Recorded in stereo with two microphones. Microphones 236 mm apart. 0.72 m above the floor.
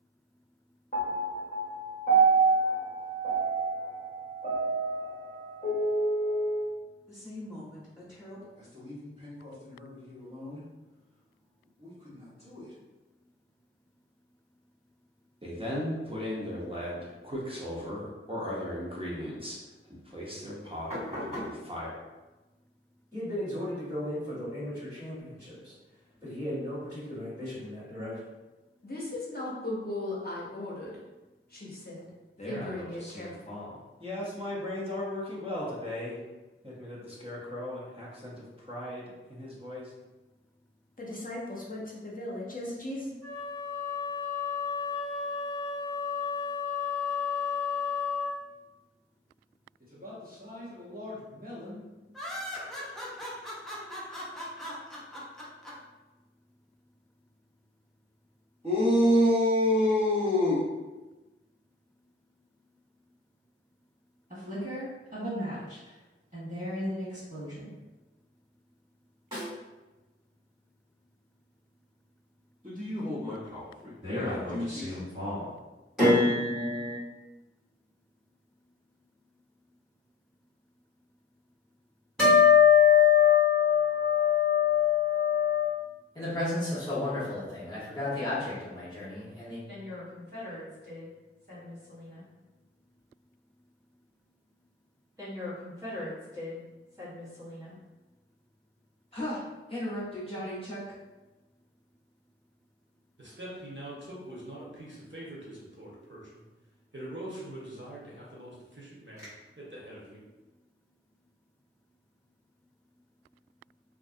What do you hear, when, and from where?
0.9 s a piano: 35° left (ahead or behind), 0.8 m
7.1 s a woman speaking: 10° left (ahead or behind), 0.8 m
8.6 s a man speaking: 25° right (ahead or behind), 1.6 m
15.4 s a man speaking: 25° right (ahead or behind), 0.6 m
20.9 s knocking: 30° right (ahead or behind), 2.0 m
23.1 s a man speaking: 20° right (ahead or behind), 1.9 m
28.8 s a woman speaking: 40° left (ahead or behind), 0.6 m
32.4 s a man speaking: 30° left (ahead or behind), 0.7 m
34.0 s a man speaking: 25° right (ahead or behind), 0.7 m
41.0 s a woman speaking: 35° left (ahead or behind), 0.5 m
43.2 s a flute: 35° right (ahead or behind), 1.2 m
49.8 s a man speaking: 40° right (ahead or behind), 0.9 m
52.1 s laughter: centre (ahead or behind), 0.6 m
58.6 s a shout: 25° right (ahead or behind), 1.1 m
64.3 s a woman speaking: 35° right (ahead or behind), 0.9 m
69.3 s a snare drum: 20° right (ahead or behind), 2.0 m
72.6 s a man speaking: 35° right (ahead or behind), 1.2 m
74.0 s a man speaking: 40° right (ahead or behind), 1.8 m
76.0 s a piano: centre (ahead or behind), 1.5 m
82.2 s a guitar: 5° left (ahead or behind), 1.5 m
86.2 s a man speaking: 15° left (ahead or behind), 1.1 m
89.7 s a woman speaking: 45° right (ahead or behind), 1.5 m
95.2 s a woman speaking: 15° right (ahead or behind), 1.0 m
99.1 s a woman speaking: 25° left (ahead or behind), 0.9 m
103.2 s a man speaking: 50° right (ahead or behind), 0.7 m
109.2 s a finger snap: 10° right (ahead or behind), 1.0 m